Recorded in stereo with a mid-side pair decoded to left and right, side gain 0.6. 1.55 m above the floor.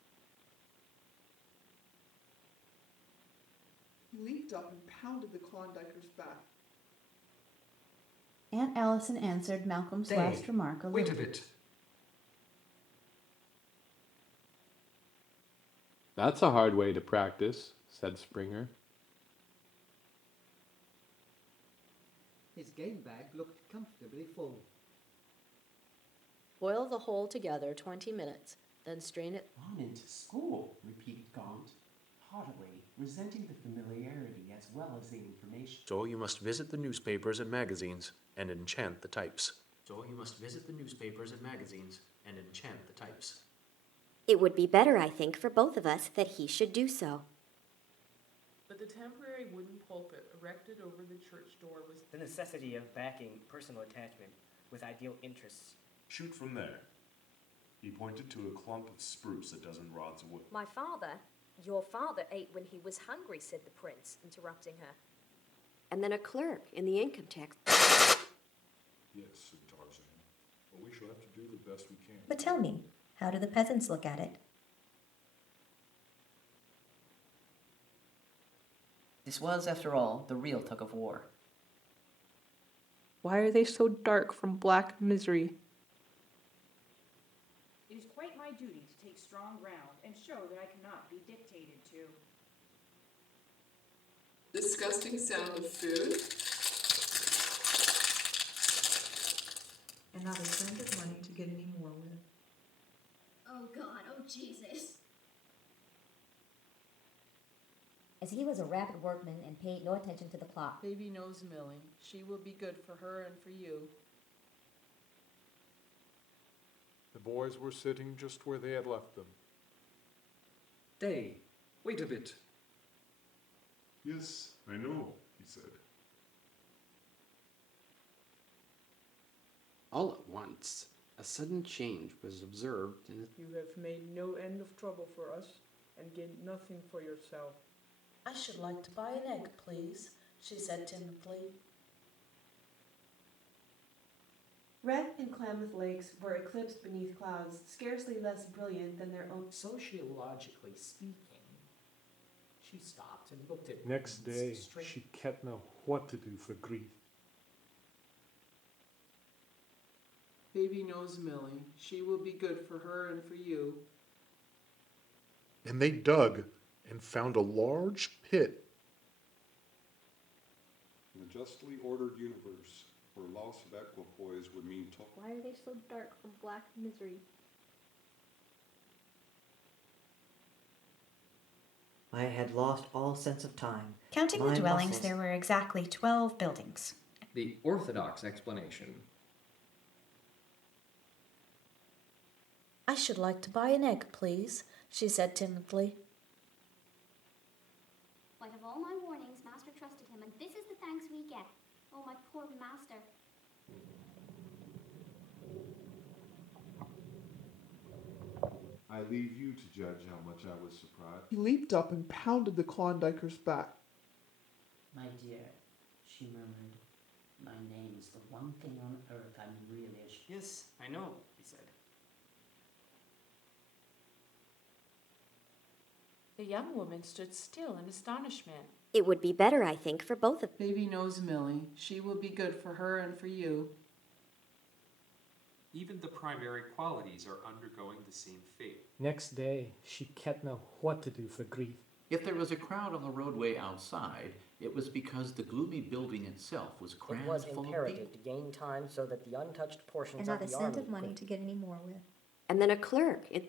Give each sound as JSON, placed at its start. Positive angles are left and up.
{"t": 4.1, "sound": "a woman speaking", "azimuth_deg": 60, "distance_m": 5.5}
{"t": 8.5, "sound": "a woman speaking", "azimuth_deg": -15, "distance_m": 1.0}
{"t": 10.1, "sound": "a man speaking", "azimuth_deg": 55, "distance_m": 4.5}
{"t": 16.2, "sound": "a man speaking", "azimuth_deg": 30, "distance_m": 0.6}
{"t": 22.6, "sound": "a man speaking", "azimuth_deg": -15, "distance_m": 2.5}
{"t": 26.6, "sound": "a woman speaking", "azimuth_deg": -10, "distance_m": 0.9}
{"t": 29.6, "sound": "a woman speaking", "azimuth_deg": -65, "distance_m": 2.5}
{"t": 35.9, "sound": "a man speaking", "azimuth_deg": 0, "distance_m": 0.8}
{"t": 39.9, "sound": "a man speaking", "azimuth_deg": 35, "distance_m": 4.0}
{"t": 44.3, "sound": "a woman speaking", "azimuth_deg": -65, "distance_m": 0.6}
{"t": 48.7, "sound": "a woman speaking", "azimuth_deg": -30, "distance_m": 4.0}
{"t": 52.1, "sound": "a man speaking", "azimuth_deg": 50, "distance_m": 2.0}
{"t": 56.1, "sound": "a man speaking", "azimuth_deg": 70, "distance_m": 2.5}
{"t": 60.5, "sound": "a man speaking", "azimuth_deg": 30, "distance_m": 1.0}
{"t": 65.9, "sound": "a woman speaking", "azimuth_deg": 30, "distance_m": 0.8}
{"t": 67.7, "sound": "a gunshot", "azimuth_deg": 20, "distance_m": 0.8}
{"t": 69.1, "sound": "a man speaking", "azimuth_deg": 40, "distance_m": 4.5}
{"t": 72.3, "sound": "a woman speaking", "azimuth_deg": 50, "distance_m": 1.4}
{"t": 79.3, "sound": "a man speaking", "azimuth_deg": -25, "distance_m": 2.0}
{"t": 83.2, "sound": "a woman speaking", "azimuth_deg": -10, "distance_m": 0.7}
{"t": 87.9, "sound": "a woman speaking", "azimuth_deg": 55, "distance_m": 5.0}
{"t": 94.5, "sound": "crumpling", "azimuth_deg": 35, "distance_m": 5.5}
{"t": 100.1, "sound": "a woman speaking", "azimuth_deg": 15, "distance_m": 4.5}
{"t": 103.5, "sound": "a woman speaking", "azimuth_deg": 40, "distance_m": 6.5}
{"t": 108.2, "sound": "a woman speaking", "azimuth_deg": 60, "distance_m": 1.0}
{"t": 110.8, "sound": "a woman speaking", "azimuth_deg": -10, "distance_m": 1.7}
{"t": 117.1, "sound": "a man speaking", "azimuth_deg": 55, "distance_m": 1.0}
{"t": 121.0, "sound": "a man speaking", "azimuth_deg": 20, "distance_m": 4.0}
{"t": 124.0, "sound": "a man speaking", "azimuth_deg": 30, "distance_m": 5.5}
{"t": 129.9, "sound": "a man speaking", "azimuth_deg": -35, "distance_m": 0.8}
{"t": 133.4, "sound": "a woman speaking", "azimuth_deg": -5, "distance_m": 1.6}
{"t": 138.2, "sound": "a woman speaking", "azimuth_deg": 45, "distance_m": 6.5}
{"t": 144.8, "sound": "a woman speaking", "azimuth_deg": -65, "distance_m": 3.0}
{"t": 149.5, "sound": "a man speaking", "azimuth_deg": 60, "distance_m": 5.0}
{"t": 153.8, "sound": "a man speaking", "azimuth_deg": -10, "distance_m": 0.7}
{"t": 160.5, "sound": "a woman speaking", "azimuth_deg": 45, "distance_m": 4.0}
{"t": 165.7, "sound": "a man speaking", "azimuth_deg": -20, "distance_m": 0.8}
{"t": 171.1, "sound": "a man speaking", "azimuth_deg": 45, "distance_m": 4.5}
{"t": 175.2, "sound": "a woman speaking", "azimuth_deg": -5, "distance_m": 1.4}
{"t": 182.1, "sound": "a man speaking", "azimuth_deg": -60, "distance_m": 1.0}
{"t": 184.1, "sound": "a woman speaking", "azimuth_deg": 30, "distance_m": 1.3}
{"t": 187.3, "sound": "a man speaking", "azimuth_deg": 30, "distance_m": 4.0}
{"t": 192.9, "sound": "a woman speaking", "azimuth_deg": -60, "distance_m": 0.9}
{"t": 198.4, "sound": "a woman speaking", "azimuth_deg": 20, "distance_m": 4.0}
{"t": 203.7, "sound": "breathing", "azimuth_deg": -65, "distance_m": 0.9}
{"t": 208.9, "sound": "a man speaking", "azimuth_deg": 60, "distance_m": 2.0}
{"t": 211.3, "sound": "a woman speaking", "azimuth_deg": 50, "distance_m": 0.6}
{"t": 214.9, "sound": "a woman speaking", "azimuth_deg": -70, "distance_m": 2.5}
{"t": 220.3, "sound": "a man speaking", "azimuth_deg": 30, "distance_m": 4.0}
{"t": 226.4, "sound": "a woman speaking", "azimuth_deg": 50, "distance_m": 1.7}
{"t": 228.9, "sound": "a woman speaking", "azimuth_deg": -5, "distance_m": 0.6}
{"t": 230.6, "sound": "a woman speaking", "azimuth_deg": -50, "distance_m": 2.0}
{"t": 235.7, "sound": "a man speaking", "azimuth_deg": -40, "distance_m": 3.5}
{"t": 239.0, "sound": "a man speaking", "azimuth_deg": -5, "distance_m": 0.7}
{"t": 242.1, "sound": "a man speaking", "azimuth_deg": -35, "distance_m": 3.0}
{"t": 247.1, "sound": "a man speaking", "azimuth_deg": -20, "distance_m": 1.8}
{"t": 250.2, "sound": "a woman speaking", "azimuth_deg": -15, "distance_m": 1.1}
{"t": 252.5, "sound": "a woman speaking", "azimuth_deg": 60, "distance_m": 0.9}